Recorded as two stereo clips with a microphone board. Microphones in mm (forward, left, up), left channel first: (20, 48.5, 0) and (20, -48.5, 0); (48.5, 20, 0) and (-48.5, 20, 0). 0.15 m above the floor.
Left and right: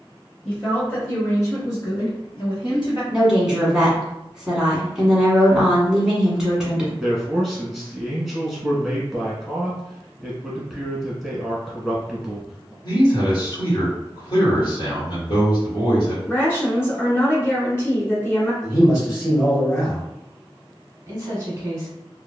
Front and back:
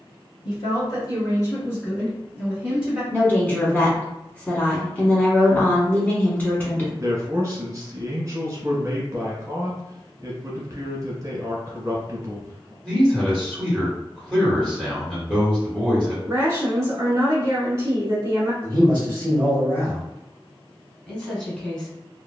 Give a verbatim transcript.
He felt that the arrangement was good, and with him to back... No danger of that, said I, and then I rode on, leaving him to return to... Their forces, the angels, were made by God. It would appear that they are corruptible. These had a sweeter, clearer sound than those the boys had... Rations are not a guarantee that the amount... He must have seen all the row. In such a case,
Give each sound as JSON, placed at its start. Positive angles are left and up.
{"t": 0.5, "sound": "a woman speaking", "azimuth_deg": 10, "distance_m": 1.9}
{"t": 3.1, "sound": "a woman speaking", "azimuth_deg": -20, "distance_m": 1.1}
{"t": 7.0, "sound": "a man speaking", "azimuth_deg": 180, "distance_m": 1.2}
{"t": 12.8, "sound": "a man speaking", "azimuth_deg": 90, "distance_m": 1.9}
{"t": 16.2, "sound": "a woman speaking", "azimuth_deg": 140, "distance_m": 1.4}
{"t": 18.6, "sound": "a man speaking", "azimuth_deg": 50, "distance_m": 1.8}
{"t": 21.1, "sound": "a woman speaking", "azimuth_deg": -70, "distance_m": 1.4}